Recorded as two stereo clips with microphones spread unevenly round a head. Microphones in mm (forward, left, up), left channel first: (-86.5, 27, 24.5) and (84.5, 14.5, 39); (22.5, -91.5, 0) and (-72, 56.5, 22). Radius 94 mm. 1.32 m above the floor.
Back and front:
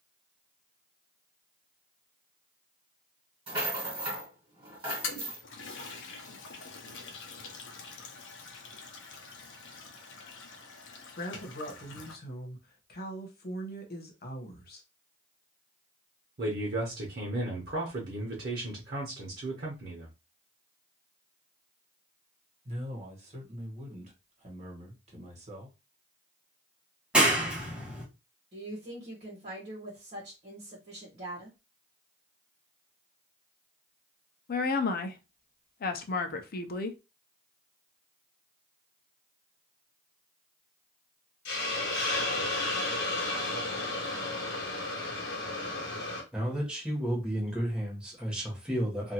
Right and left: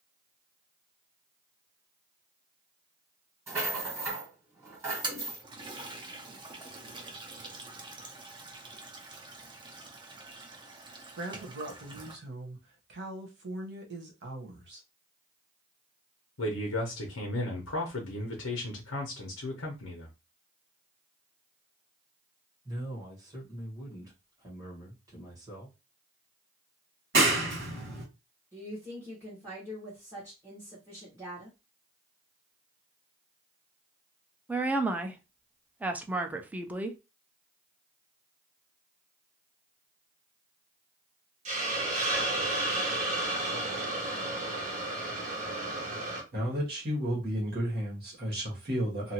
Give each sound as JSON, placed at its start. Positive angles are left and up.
{"t": 3.5, "sound": "a rattle", "azimuth_deg": 50, "distance_m": 2.0}
{"t": 5.0, "sound": "a toilet flushing", "azimuth_deg": -170, "distance_m": 0.6}
{"t": 11.2, "sound": "a woman speaking", "azimuth_deg": 145, "distance_m": 1.2}
{"t": 16.4, "sound": "a man speaking", "azimuth_deg": -45, "distance_m": 0.9}
{"t": 22.6, "sound": "a man speaking", "azimuth_deg": 50, "distance_m": 1.5}
{"t": 27.1, "sound": "a clap", "azimuth_deg": 80, "distance_m": 1.5}
{"t": 28.5, "sound": "a woman speaking", "azimuth_deg": 50, "distance_m": 1.3}
{"t": 34.5, "sound": "a woman speaking", "azimuth_deg": -155, "distance_m": 0.5}
{"t": 41.5, "sound": "a hiss", "azimuth_deg": 155, "distance_m": 0.9}
{"t": 46.3, "sound": "a man speaking", "azimuth_deg": 80, "distance_m": 1.4}